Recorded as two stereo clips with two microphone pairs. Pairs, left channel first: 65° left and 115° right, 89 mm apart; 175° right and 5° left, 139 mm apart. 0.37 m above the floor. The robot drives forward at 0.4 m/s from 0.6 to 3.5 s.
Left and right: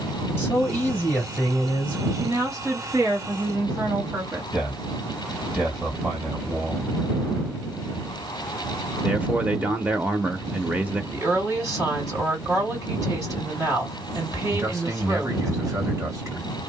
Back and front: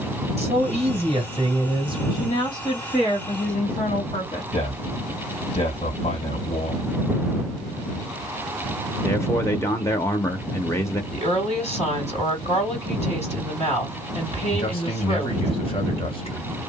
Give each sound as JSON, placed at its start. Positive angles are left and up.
{"t": 0.4, "sound": "a man speaking", "azimuth_deg": 5, "distance_m": 2.0}
{"t": 2.1, "sound": "a woman speaking", "azimuth_deg": -140, "distance_m": 1.8}
{"t": 4.5, "sound": "a man speaking", "azimuth_deg": 160, "distance_m": 2.0}
{"t": 9.0, "sound": "a man speaking", "azimuth_deg": -155, "distance_m": 0.8}
{"t": 11.1, "sound": "a woman speaking", "azimuth_deg": -160, "distance_m": 2.5}
{"t": 14.5, "sound": "a man speaking", "azimuth_deg": -150, "distance_m": 1.9}